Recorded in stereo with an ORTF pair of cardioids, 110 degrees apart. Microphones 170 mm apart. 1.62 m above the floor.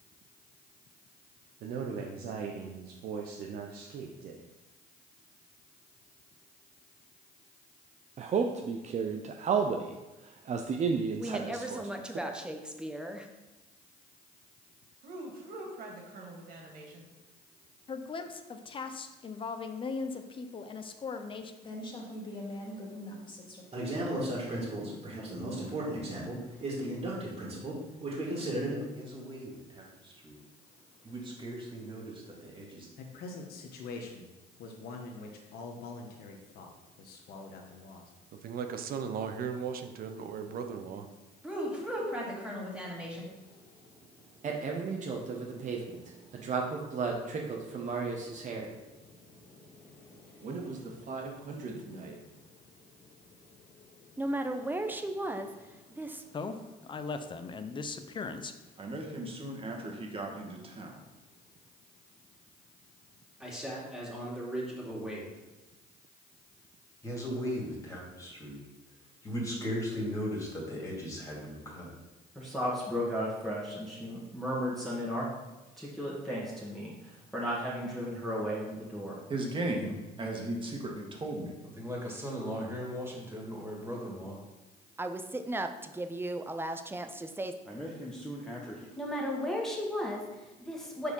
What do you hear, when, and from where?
1.6 s a man speaking: 70° right, 0.9 m
8.2 s a man speaking: 45° right, 0.6 m
11.2 s a woman speaking: 5° right, 1.0 m
15.0 s a woman speaking: 55° right, 2.5 m
17.9 s a woman speaking: 30° left, 0.8 m
21.6 s a woman speaking: 30° left, 2.5 m
23.7 s a man speaking: 35° right, 2 m
28.9 s a man speaking: 30° right, 2.5 m
33.0 s a man speaking: 65° left, 1.2 m
38.3 s a man speaking: 60° right, 0.9 m
41.4 s a woman speaking: 5° right, 3 m
44.4 s a man speaking: 50° right, 1.2 m
50.4 s a man speaking: 50° right, 1.9 m
54.2 s a woman speaking: 10° right, 0.8 m
56.3 s a man speaking: 30° left, 0.7 m
58.8 s a man speaking: 35° right, 1.7 m
63.4 s a man speaking: 5° right, 2.5 m
67.0 s a man speaking: 20° left, 2.5 m
72.3 s a man speaking: straight ahead, 2.0 m
79.3 s a man speaking: 30° right, 1.8 m
81.6 s a man speaking: 15° right, 2.5 m
85.0 s a woman speaking: 15° right, 0.6 m
87.7 s a man speaking: 5° left, 1.1 m
89.0 s a woman speaking: 5° left, 2 m